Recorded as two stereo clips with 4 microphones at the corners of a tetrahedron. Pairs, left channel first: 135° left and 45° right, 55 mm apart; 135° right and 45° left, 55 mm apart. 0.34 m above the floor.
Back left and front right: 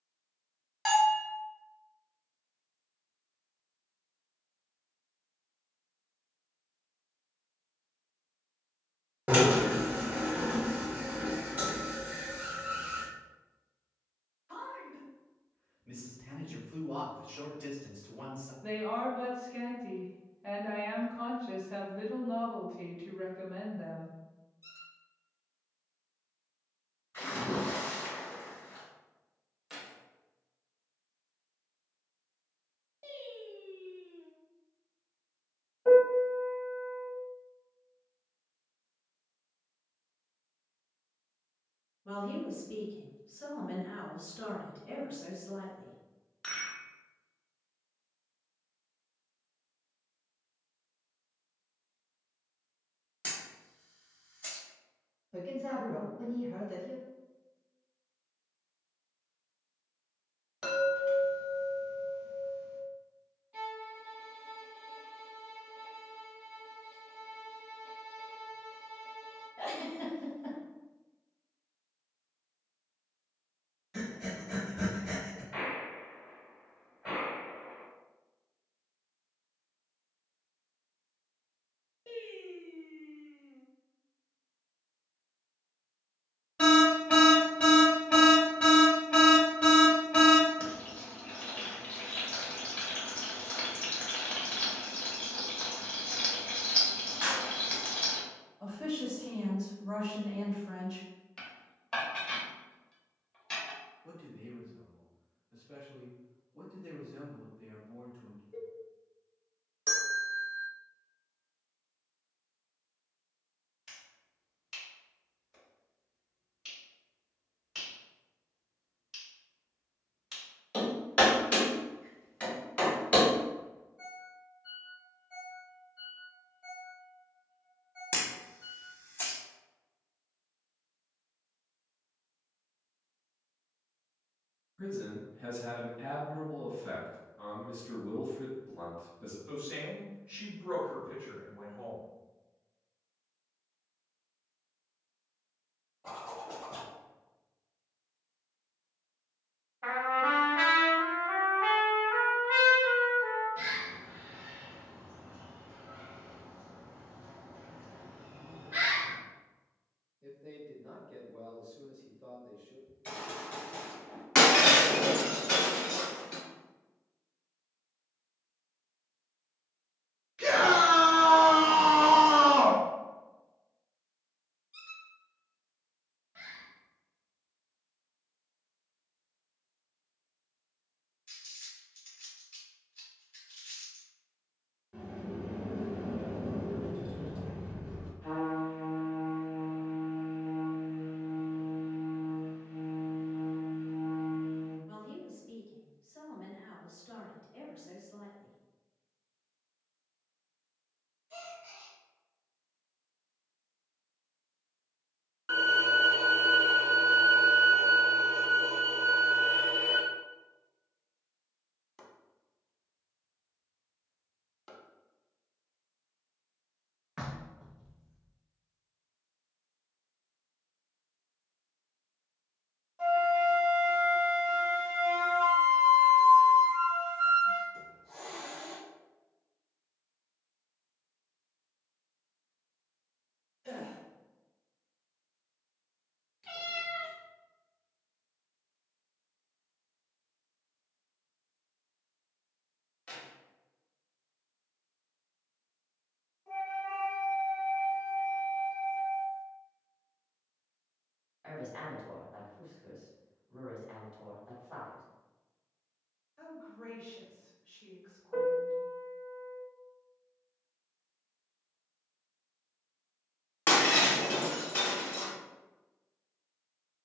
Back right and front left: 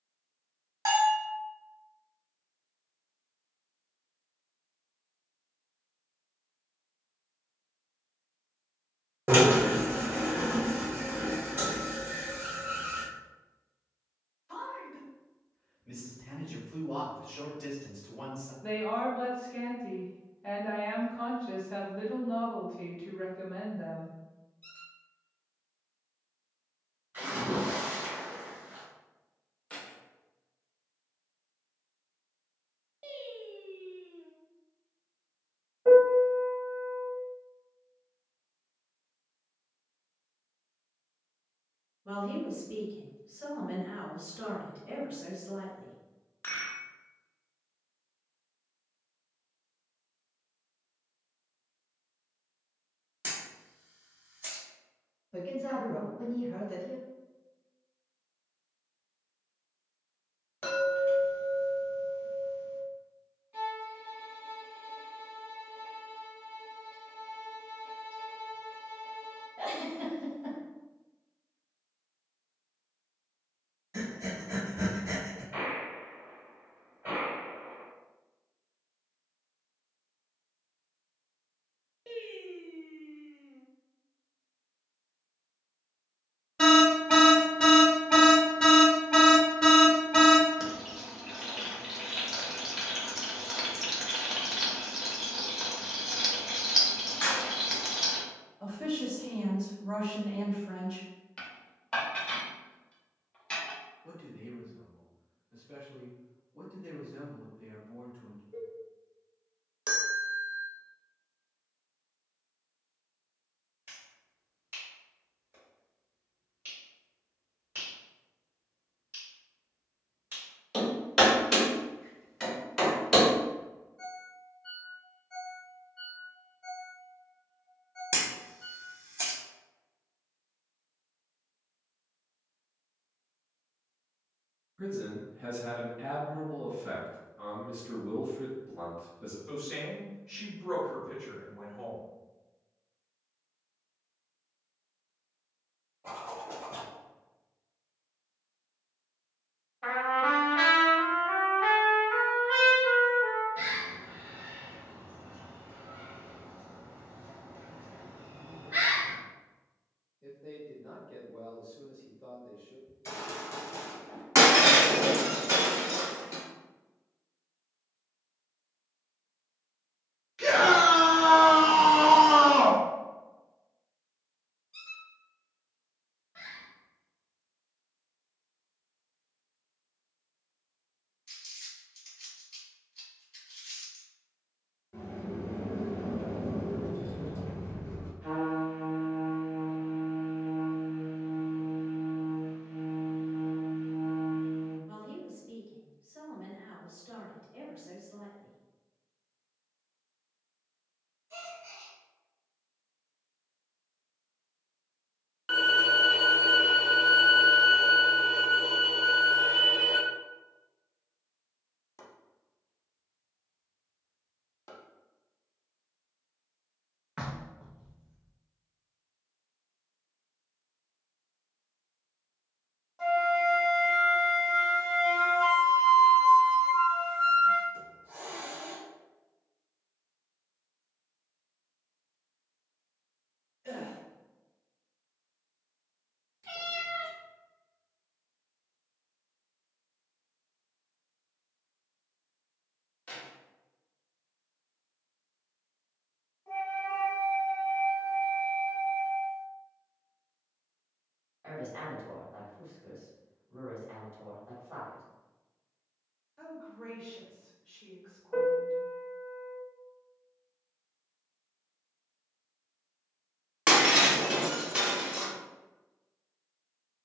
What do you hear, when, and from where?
0.8 s a bell: 40° left, 1.1 m
9.3 s a drill: 10° left, 0.6 m
14.5 s a man speaking: 55° right, 1.5 m
18.6 s a woman speaking: 100° right, 1.0 m
24.6 s a squeak: 70° right, 0.9 m
27.1 s a splash: 90° left, 1.4 m
29.7 s keys jangling: 115° right, 0.5 m
33.0 s singing: 15° right, 0.6 m
35.9 s a piano: 65° left, 0.6 m
42.0 s a woman speaking: 90° left, 1.8 m
46.4 s a rattle: 150° right, 0.5 m
53.2 s a camera shutter: 85° left, 0.8 m
55.3 s a woman speaking: 110° right, 1.1 m
60.6 s a chime: 110° right, 0.9 m
63.5 s a violin: 5° left, 1.4 m
69.6 s a giggle: 100° left, 1.1 m
73.9 s breathing: 40° left, 0.9 m
75.5 s a gunshot: 25° left, 1.7 m
82.1 s singing: 125° left, 0.7 m
86.6 s an alarm: 170° left, 0.6 m
90.6 s frying: 120° left, 0.6 m
97.2 s a clap: 100° right, 1.0 m
98.6 s a woman speaking: 15° left, 1.1 m
101.4 s dishes clattering: 175° right, 0.5 m
104.0 s a man speaking: 30° left, 1.2 m
108.5 s a cowbell: 30° left, 0.7 m
109.9 s a bell: 25° right, 0.5 m
113.9 s a finger snap: 35° left, 1.6 m
120.7 s hammering: 145° left, 1.1 m
124.0 s a ringtone: 75° right, 0.8 m
128.1 s a camera shutter: 85° left, 0.6 m
134.8 s a man speaking: 90° left, 1.7 m
139.5 s a man speaking: 30° right, 1.2 m
146.0 s a zipper: 40° left, 1.7 m
149.8 s a trumpet: 45° right, 1.1 m
153.6 s a bird: straight ahead, 1.1 m
160.2 s a man speaking: 95° right, 0.9 m
162.9 s a gunshot: 165° right, 0.9 m
164.3 s breaking glass: 60° left, 1.2 m
170.4 s a scream: 30° right, 0.9 m
174.7 s a squeak: 80° right, 0.9 m
176.3 s a bird: 90° right, 0.5 m
181.3 s crumpling: 165° left, 1.3 m
184.9 s a sliding door: 110° right, 0.6 m
188.2 s a trumpet: 95° left, 1.5 m
194.9 s a woman speaking: 80° left, 1.3 m
201.3 s a gasp: 10° left, 1.1 m
205.5 s a violin: 50° right, 0.5 m
212.0 s chopping: 145° right, 0.5 m
217.2 s knocking: 10° left, 0.5 m
223.0 s a flute: 20° right, 0.8 m
227.7 s a hiss: 50° left, 1.7 m
233.6 s a gasp: 55° left, 1.3 m
236.4 s a cat meowing: 45° left, 1.0 m
243.1 s keys jangling: 175° right, 0.6 m
246.5 s a flute: straight behind, 0.7 m
251.4 s a woman speaking: 20° left, 1.5 m
256.4 s a woman speaking: straight behind, 1.2 m
258.3 s a piano: 55° right, 1.1 m
263.7 s breaking glass: 105° left, 0.7 m